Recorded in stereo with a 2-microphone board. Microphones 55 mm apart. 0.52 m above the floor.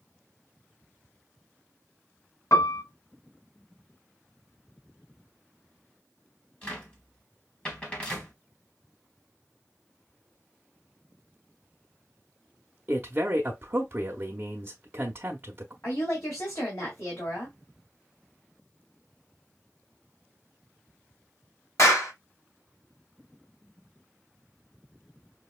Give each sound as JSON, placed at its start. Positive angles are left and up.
{"t": 2.5, "sound": "a piano", "side_deg": 65, "distance_m": 0.8}
{"t": 6.6, "sound": "a cupboard door", "side_deg": 25, "distance_m": 1.9}
{"t": 12.9, "sound": "a man speaking", "side_deg": -35, "distance_m": 0.8}
{"t": 15.8, "sound": "a woman speaking", "side_deg": 45, "distance_m": 2.0}
{"t": 21.8, "sound": "a clap", "side_deg": 60, "distance_m": 2.5}